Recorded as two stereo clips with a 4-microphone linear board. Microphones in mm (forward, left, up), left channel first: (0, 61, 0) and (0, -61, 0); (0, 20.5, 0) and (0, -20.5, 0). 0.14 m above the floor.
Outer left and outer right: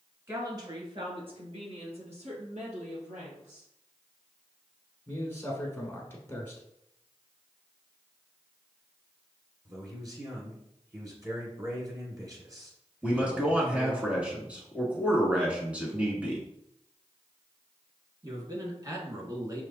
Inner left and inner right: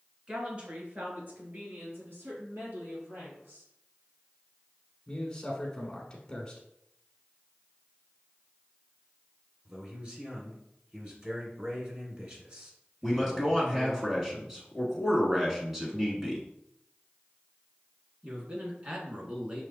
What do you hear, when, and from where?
0.3 s a woman speaking: 25° right (ahead or behind), 1.5 m; by 3.7 s 75° right (ahead or behind), 4 m
5.1 s a man speaking: 20° left (ahead or behind), 1.1 m
9.7 s a man speaking: 30° right (ahead or behind), 1.5 m
13.0 s a man speaking: 10° right (ahead or behind), 1.4 m
18.2 s a man speaking: 30° right (ahead or behind), 1.3 m